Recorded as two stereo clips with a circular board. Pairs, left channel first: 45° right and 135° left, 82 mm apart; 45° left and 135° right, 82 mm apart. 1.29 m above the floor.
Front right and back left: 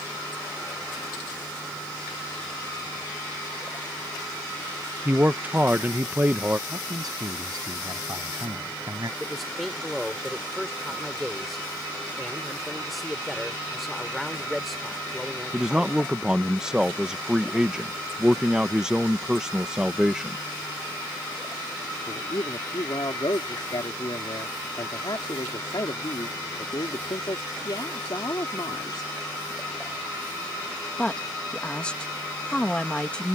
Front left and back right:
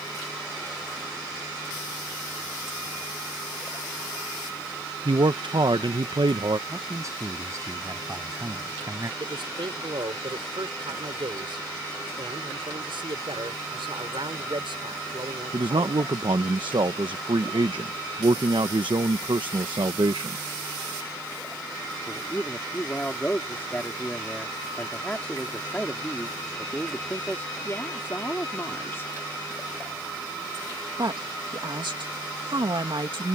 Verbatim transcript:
He worked hard and he played hard. Hopkins Canadian Stew had a fine time. It was a faint glow that at first caught my gaze, and when trying to see it better, I saw a round red spot glowing like. He does not look upon himself as a free agent, working out his own personal salvation. Even a few wild roses scattered here and there, and perhaps it was the sight of these that gave the princess. Yeah, it's all of Mars. But, he asked, how am I to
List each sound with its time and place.
5.0 s a man speaking: 155° right
6.7 s a man speaking: 175° left
9.2 s a man speaking: 135° right
15.5 s a man speaking: 145° right
22.1 s a man speaking: 25° right
27.6 s a woman speaking: 15° right
31.0 s a woman speaking: 120° right